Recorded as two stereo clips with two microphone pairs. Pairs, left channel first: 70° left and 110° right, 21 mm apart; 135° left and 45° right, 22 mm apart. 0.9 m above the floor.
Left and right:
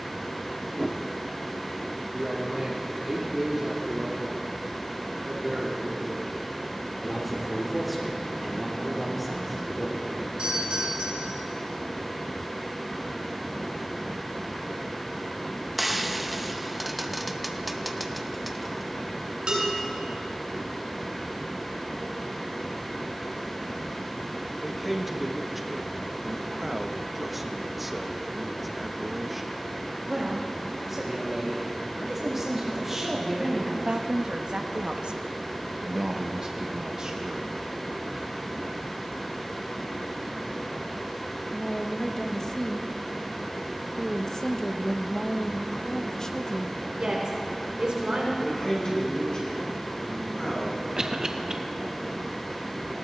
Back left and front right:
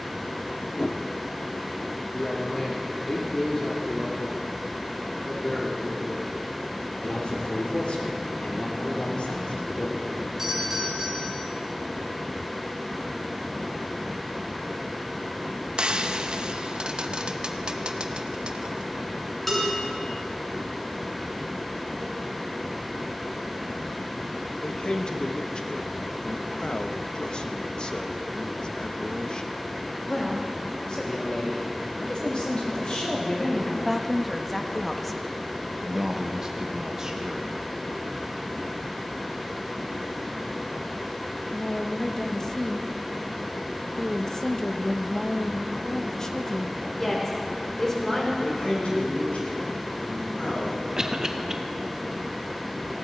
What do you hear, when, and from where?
0.7 s a whoosh: 175° left, 0.8 m
2.1 s a man speaking: straight behind, 1.8 m
7.0 s a man speaking: 155° left, 3 m
10.4 s a doorbell: 110° right, 3 m
15.8 s frying: 25° right, 0.8 m
19.5 s dishes clattering: 145° right, 6.5 m
24.6 s a man speaking: 165° left, 1.0 m
30.1 s a man speaking: 175° left, 2.0 m
33.8 s a woman speaking: 140° right, 0.9 m
35.8 s a man speaking: 95° right, 0.9 m
41.5 s a woman speaking: 90° left, 1.0 m
47.0 s a woman speaking: 155° right, 3 m
48.4 s a man speaking: 120° left, 5.5 m
51.0 s a cough: 80° right, 0.7 m